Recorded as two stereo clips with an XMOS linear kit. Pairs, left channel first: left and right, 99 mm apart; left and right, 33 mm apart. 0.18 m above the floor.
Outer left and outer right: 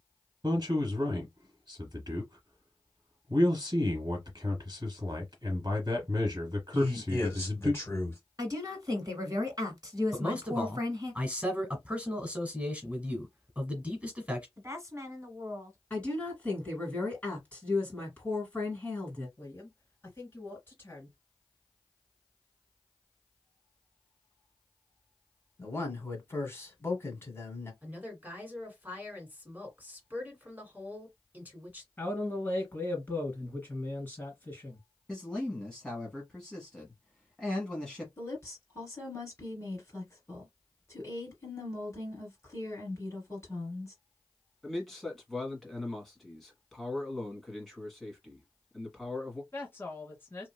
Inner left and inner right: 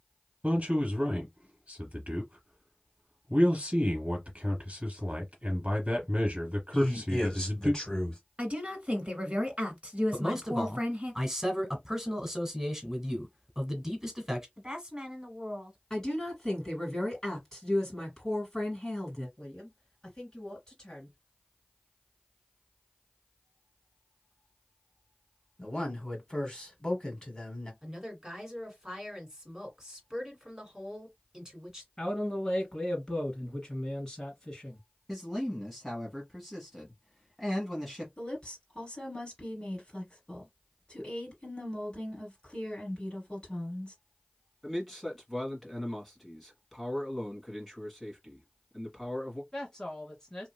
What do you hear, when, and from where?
0.4 s a man speaking: 40° right (ahead or behind), 1.2 m
6.7 s a man speaking: 25° left (ahead or behind), 2.5 m
8.4 s a woman speaking: 40° right (ahead or behind), 1.6 m
10.1 s a man speaking: 15° right (ahead or behind), 1.3 m
14.6 s a woman speaking: 30° right (ahead or behind), 1.5 m
15.9 s a woman speaking: 15° left (ahead or behind), 2.5 m
19.4 s a woman speaking: 25° left (ahead or behind), 2.5 m
25.6 s a man speaking: 25° left (ahead or behind), 1.4 m
27.8 s a woman speaking: 20° right (ahead or behind), 1.8 m
32.0 s a man speaking: 20° left (ahead or behind), 2.5 m
35.1 s a man speaking: 5° left (ahead or behind), 1.2 m
38.2 s a woman speaking: 30° left (ahead or behind), 2.5 m
44.6 s a man speaking: 5° left (ahead or behind), 1.4 m
49.5 s a woman speaking: 20° left (ahead or behind), 1.7 m